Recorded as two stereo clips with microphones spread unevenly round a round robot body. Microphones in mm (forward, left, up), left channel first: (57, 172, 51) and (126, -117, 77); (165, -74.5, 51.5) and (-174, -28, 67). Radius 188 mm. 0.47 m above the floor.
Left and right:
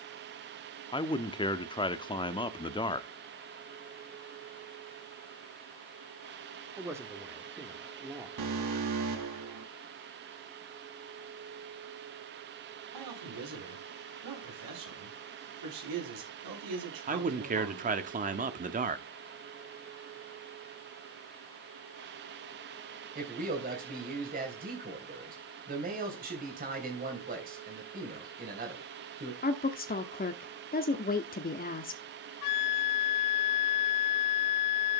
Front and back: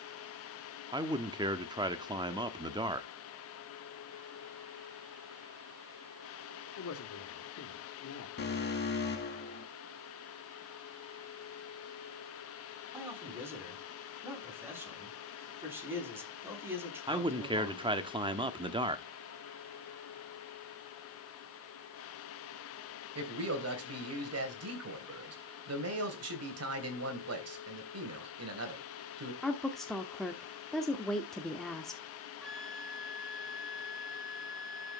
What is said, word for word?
I wouldn't care to try to climb up in the dark. 不过是不是这个哇？I often visited, not professionally, for she is as healthy as a child. I wouldn't care to try to climb up in the dark. If real ducks be used as decoy birds, the males should be tied in one place and the females in another. Our bookstall clerk doesn't wait to be asked.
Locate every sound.
0.9 s a man speaking: 110° left, 0.8 m
6.8 s a man speaking: 5° left, 1.7 m
8.4 s an alarm: 70° right, 5 m
12.9 s a man speaking: 105° right, 5.5 m
17.1 s a man speaking: 120° right, 1.1 m
23.1 s a man speaking: 145° right, 3 m
29.4 s a woman speaking: 75° left, 1.0 m
32.4 s a flute: 80° left, 0.7 m